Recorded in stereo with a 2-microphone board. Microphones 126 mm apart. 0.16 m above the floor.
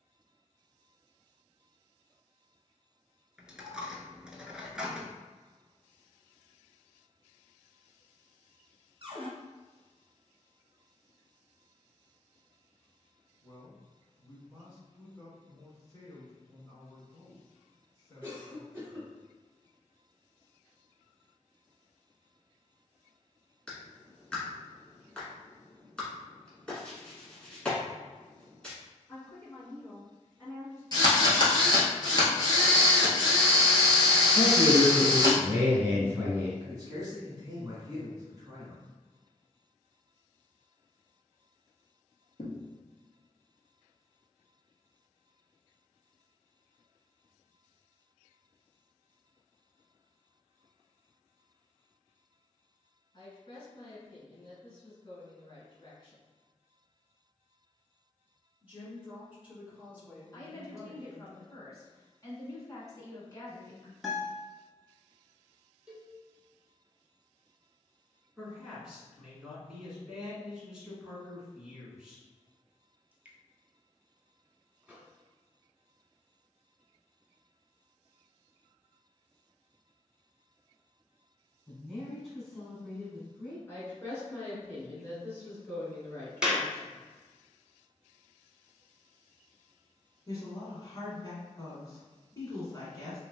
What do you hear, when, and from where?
3.4 s a dropped coin: 5° right (ahead or behind), 0.6 m
9.0 s a cupboard door: 45° right (ahead or behind), 0.8 m
13.4 s a man speaking: 25° left (ahead or behind), 1.5 m
18.2 s a cough: 20° right (ahead or behind), 1.6 m
23.7 s a clap: 5° left (ahead or behind), 1.4 m
29.1 s a woman speaking: 20° left (ahead or behind), 2.0 m
30.9 s a drill: 35° left (ahead or behind), 1.2 m
34.4 s a man speaking: 20° right (ahead or behind), 1.3 m
36.6 s a man speaking: 30° right (ahead or behind), 1.9 m
42.4 s a thud: 40° left (ahead or behind), 0.9 m
53.1 s a woman speaking: 40° left (ahead or behind), 2.0 m
58.6 s a woman speaking: 10° right (ahead or behind), 1.7 m
60.3 s a woman speaking: 25° left (ahead or behind), 1.4 m
64.0 s a guitar: centre (ahead or behind), 1.0 m
65.9 s a cowbell: 10° right (ahead or behind), 1.1 m
68.4 s a man speaking: 5° right (ahead or behind), 1.6 m
73.1 s dripping: 15° right (ahead or behind), 0.6 m
74.8 s a microwave: 10° right (ahead or behind), 0.9 m
81.7 s a woman speaking: centre (ahead or behind), 1.5 m
83.7 s a woman speaking: 15° left (ahead or behind), 1.9 m
86.4 s a clap: 5° right (ahead or behind), 0.9 m
90.3 s a woman speaking: 30° left (ahead or behind), 1.5 m